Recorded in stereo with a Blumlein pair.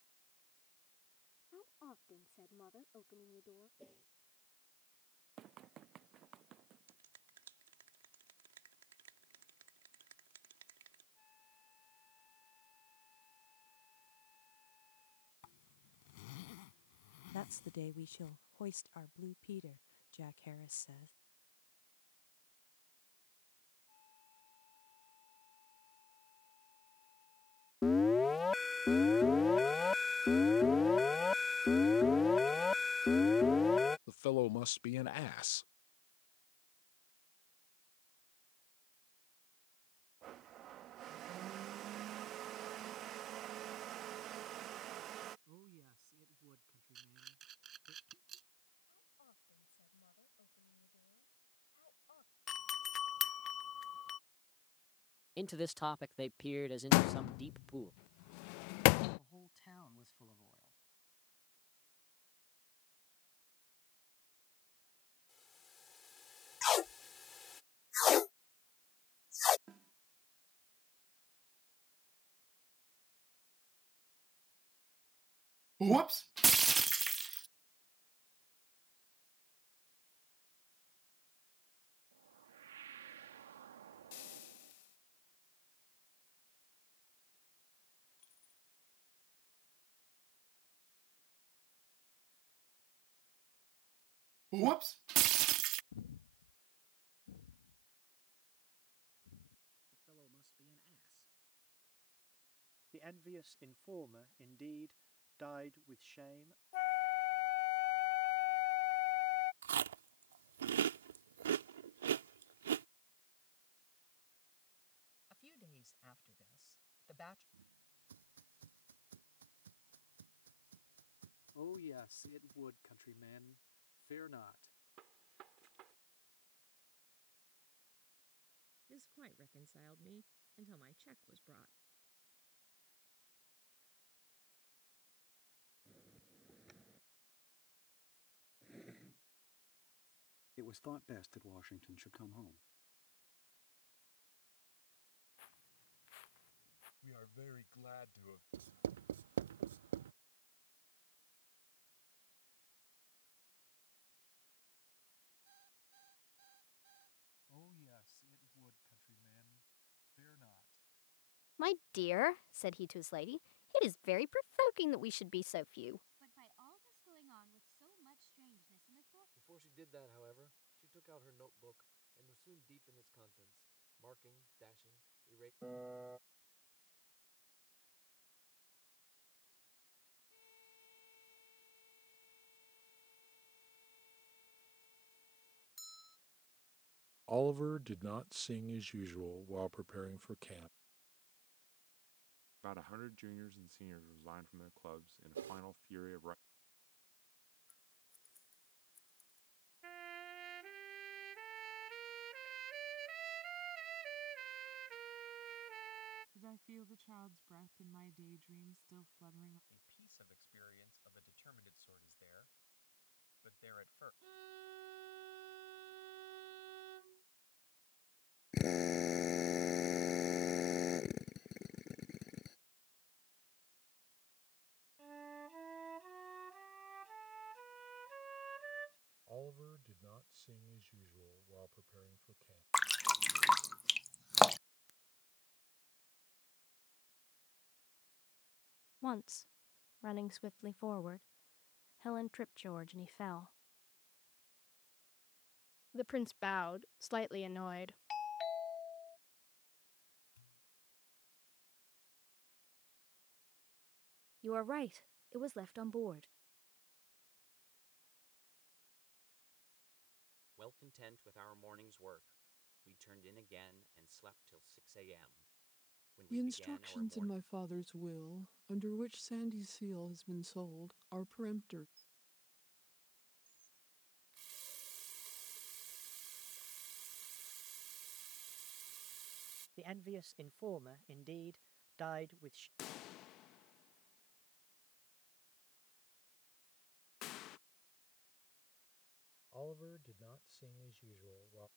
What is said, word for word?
How often, said Mother, opening the door. That's the day we shall hoist our Blue Peter, Jack Harris says. The fellow must be an ass. Oh yes, it would, countryman. How often, said Mother, opening the door. How often? Into this topic they peered as into some deep pool. The whole town was full of oil. Whoops! Whoops! The fellow must be an ass. The envious informer, indeed, died with shame. A few days after this, the batch... Oh yes, it would, countryman. Fear not. This quite reconciled me until my check was brought. It was thought best that Washington should come home. We are very glad to have... Oh yes, it would, countryman. Fear not. My dear, said he to his lady, it is very provoking that we should be so few. But by all this going on with so much strangeness in the fort... Before she did that, however, she took out her notebook and was soon deep in its contents, marking, dashing, erasing... Oliver did not sing as usual while preparing for camp. About a hundred juniors and seniors resigned from their clubs in a final fury of... As I feel the child's breath in my daydream still fluttering... A piece of experience of the determined sort is there, but there at first... Oliver did not sing as usual while preparing for camp. Once, running swiftly forward, Helen tripped George and he fell. The prince bowed, slightly annoyed. You are right. It was left on board. Well content with our morning's work, we turned in again and slept till six a m The instructions in my father's will, under which Sandy's seal has been sold, are peremptory. The envious informer, indeed, died with... Sh Oliver did not sing as usual while...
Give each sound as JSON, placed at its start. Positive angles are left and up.
{"t": 1.5, "sound": "a woman speaking", "azimuth_deg": 25}
{"t": 3.8, "sound": "a whoosh", "azimuth_deg": 0}
{"t": 5.4, "sound": "running footsteps", "azimuth_deg": -30}
{"t": 6.9, "sound": "a finger snap", "azimuth_deg": -60}
{"t": 11.2, "sound": "a flute", "azimuth_deg": 30}
{"t": 15.4, "sound": "a zipper", "azimuth_deg": 50}
{"t": 17.3, "sound": "a woman speaking", "azimuth_deg": 60}
{"t": 23.9, "sound": "a flute", "azimuth_deg": 45}
{"t": 27.8, "sound": "an alarm", "azimuth_deg": 15}
{"t": 34.1, "sound": "a man speaking", "azimuth_deg": 50}
{"t": 40.2, "sound": "a blender", "azimuth_deg": -30}
{"t": 45.5, "sound": "a man speaking", "azimuth_deg": -40}
{"t": 47.0, "sound": "breathing", "azimuth_deg": -25}
{"t": 48.9, "sound": "a woman speaking", "azimuth_deg": 65}
{"t": 52.5, "sound": "a doorbell", "azimuth_deg": 25}
{"t": 55.4, "sound": "a man speaking", "azimuth_deg": 5}
{"t": 56.9, "sound": "a door slam", "azimuth_deg": 45}
{"t": 59.2, "sound": "a man speaking", "azimuth_deg": 15}
{"t": 65.3, "sound": "boiling", "azimuth_deg": 20}
{"t": 66.6, "sound": "tape being pulled", "azimuth_deg": 25}
{"t": 69.7, "sound": "a snare drum", "azimuth_deg": -20}
{"t": 75.8, "sound": "breaking glass", "azimuth_deg": -10}
{"t": 82.1, "sound": "a whoosh", "azimuth_deg": -65}
{"t": 84.1, "sound": "frying", "azimuth_deg": 50}
{"t": 88.2, "sound": "a dropped coin", "azimuth_deg": 45}
{"t": 94.5, "sound": "breaking glass", "azimuth_deg": -40}
{"t": 95.9, "sound": "breathing", "azimuth_deg": 65}
{"t": 99.9, "sound": "a man speaking", "azimuth_deg": -20}
{"t": 102.9, "sound": "a man speaking", "azimuth_deg": -10}
{"t": 106.7, "sound": "a flute", "azimuth_deg": 50}
{"t": 109.6, "sound": "chewing", "azimuth_deg": -65}
{"t": 115.3, "sound": "a woman speaking", "azimuth_deg": 10}
{"t": 117.5, "sound": "footsteps", "azimuth_deg": -70}
{"t": 121.5, "sound": "a man speaking", "azimuth_deg": 65}
{"t": 125.0, "sound": "a gunshot", "azimuth_deg": -35}
{"t": 128.9, "sound": "a woman speaking", "azimuth_deg": -25}
{"t": 135.8, "sound": "a bell", "azimuth_deg": -5}
{"t": 138.6, "sound": "a drawer", "azimuth_deg": 0}
{"t": 140.6, "sound": "a man speaking", "azimuth_deg": 35}
{"t": 145.4, "sound": "footsteps", "azimuth_deg": 50}
{"t": 147.0, "sound": "a man speaking", "azimuth_deg": 65}
{"t": 148.5, "sound": "writing", "azimuth_deg": -65}
{"t": 155.5, "sound": "an alarm clock", "azimuth_deg": -55}
{"t": 157.5, "sound": "a man speaking", "azimuth_deg": 45}
{"t": 161.6, "sound": "a woman speaking", "azimuth_deg": 50}
{"t": 166.2, "sound": "a woman speaking", "azimuth_deg": -40}
{"t": 169.4, "sound": "a man speaking", "azimuth_deg": -20}
{"t": 175.6, "sound": "a piano", "azimuth_deg": -5}
{"t": 180.3, "sound": "a violin", "azimuth_deg": 65}
{"t": 185.8, "sound": "a bell", "azimuth_deg": 0}
{"t": 187.3, "sound": "a man speaking", "azimuth_deg": -15}
{"t": 192.6, "sound": "a man speaking", "azimuth_deg": -45}
{"t": 195.3, "sound": "a whoosh", "azimuth_deg": -65}
{"t": 197.7, "sound": "scissors", "azimuth_deg": 15}
{"t": 199.8, "sound": "a trumpet", "azimuth_deg": -30}
{"t": 206.3, "sound": "a woman speaking", "azimuth_deg": -35}
{"t": 209.7, "sound": "a man speaking", "azimuth_deg": 65}
{"t": 214.2, "sound": "a violin", "azimuth_deg": -50}
{"t": 218.5, "sound": "a drill", "azimuth_deg": 30}
{"t": 225.0, "sound": "a flute", "azimuth_deg": -15}
{"t": 229.3, "sound": "a man speaking", "azimuth_deg": -25}
{"t": 232.7, "sound": "dripping", "azimuth_deg": 5}
{"t": 239.0, "sound": "a woman speaking", "azimuth_deg": 35}
{"t": 245.9, "sound": "a woman speaking", "azimuth_deg": 20}
{"t": 248.1, "sound": "a doorbell", "azimuth_deg": 25}
{"t": 250.3, "sound": "a pop", "azimuth_deg": 65}
{"t": 254.4, "sound": "a woman speaking", "azimuth_deg": -30}
{"t": 260.6, "sound": "a man speaking", "azimuth_deg": -35}
{"t": 266.3, "sound": "a woman speaking", "azimuth_deg": -5}
{"t": 272.0, "sound": "a squeak", "azimuth_deg": -65}
{"t": 274.3, "sound": "a running tap", "azimuth_deg": -30}
{"t": 279.8, "sound": "a man speaking", "azimuth_deg": -30}
{"t": 282.8, "sound": "a pop", "azimuth_deg": 35}
{"t": 289.5, "sound": "a man speaking", "azimuth_deg": 10}